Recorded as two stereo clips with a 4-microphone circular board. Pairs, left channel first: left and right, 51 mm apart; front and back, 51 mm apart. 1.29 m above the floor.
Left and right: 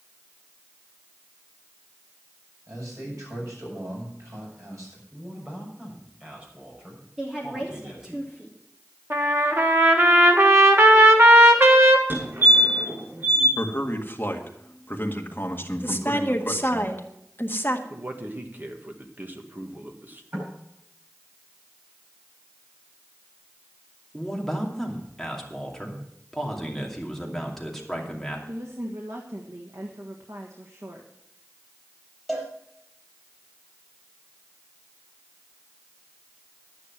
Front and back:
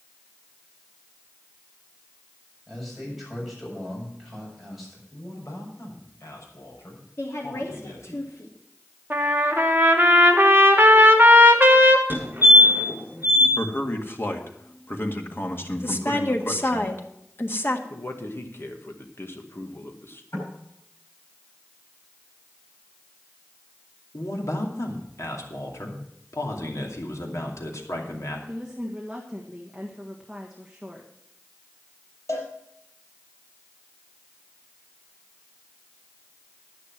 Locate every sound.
2.7 s a man speaking: 95° right, 7 m
5.1 s a man speaking: 25° right, 5.5 m
7.2 s a woman speaking: 10° right, 2.5 m
9.1 s a trumpet: 130° right, 1.6 m
12.1 s a fire alarm: 130° right, 6 m
13.6 s a man speaking: 40° left, 1.7 m
15.8 s a woman speaking: 40° left, 1.6 m
17.9 s a man speaking: 40° right, 1.7 m
20.3 s knocking: 40° right, 9.5 m
24.1 s a man speaking: 5° left, 2.5 m
28.5 s a woman speaking: 105° right, 1.5 m
32.3 s a cowbell: straight ahead, 5 m